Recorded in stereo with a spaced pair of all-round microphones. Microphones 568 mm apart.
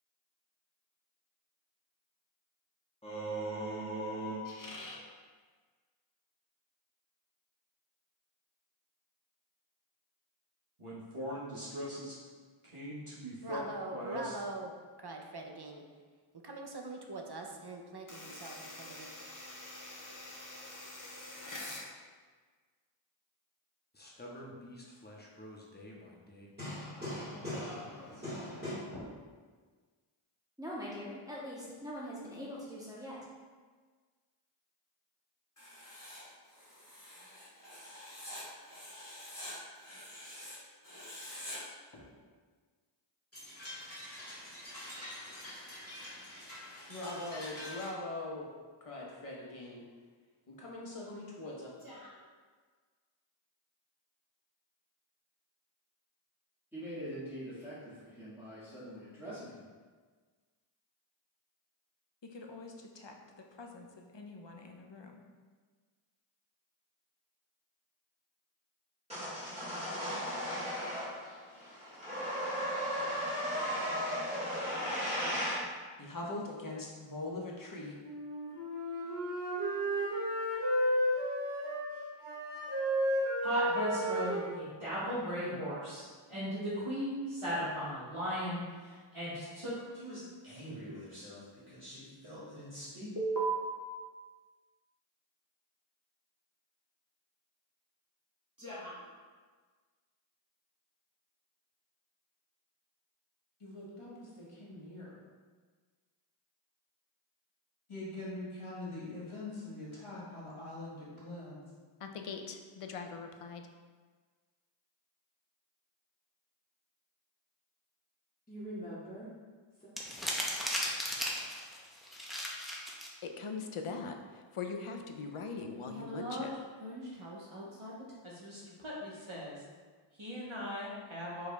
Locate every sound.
3.0 s singing: 10° left (ahead or behind), 0.9 m
4.5 s a squeak: 35° left (ahead or behind), 0.6 m
10.8 s a man speaking: 65° right (ahead or behind), 1.2 m
13.4 s a woman speaking: 50° right (ahead or behind), 0.5 m
18.1 s a buzzer: 35° left (ahead or behind), 0.7 m
23.9 s a man speaking: 20° left (ahead or behind), 0.6 m
26.6 s hammering: 15° right (ahead or behind), 1.7 m
28.9 s a thud: 50° left (ahead or behind), 1.7 m
30.6 s a woman speaking: 5° right (ahead or behind), 0.7 m
35.6 s writing: 35° left (ahead or behind), 1.8 m
41.9 s a thud: 45° left (ahead or behind), 0.8 m
43.3 s a chime: 25° left (ahead or behind), 1.4 m
46.9 s a woman speaking: 80° left, 1.0 m
51.8 s a woman speaking: 40° right (ahead or behind), 1.5 m
56.7 s a man speaking: 5° right (ahead or behind), 1.5 m
62.2 s a woman speaking: 55° left (ahead or behind), 0.6 m
69.1 s sawing: 10° right (ahead or behind), 1.7 m
76.0 s a woman speaking: 35° left (ahead or behind), 0.8 m
78.0 s a flute: 50° right (ahead or behind), 1.0 m
83.4 s a woman speaking: 65° right (ahead or behind), 1.5 m
89.9 s a man speaking: 65° right (ahead or behind), 1.6 m
93.2 s an alarm: 30° right (ahead or behind), 1.0 m
98.6 s a woman speaking: 35° right (ahead or behind), 2.0 m
103.6 s a woman speaking: 65° left (ahead or behind), 1.2 m
107.9 s a woman speaking: 60° left (ahead or behind), 1.5 m
112.0 s a woman speaking: 75° left (ahead or behind), 0.5 m
118.5 s a woman speaking: 15° left (ahead or behind), 0.8 m
120.0 s crumpling: centre (ahead or behind), 0.6 m
123.2 s a woman speaking: 65° left (ahead or behind), 0.5 m
125.8 s a woman speaking: 75° right (ahead or behind), 0.8 m
128.2 s a woman speaking: 60° right (ahead or behind), 1.0 m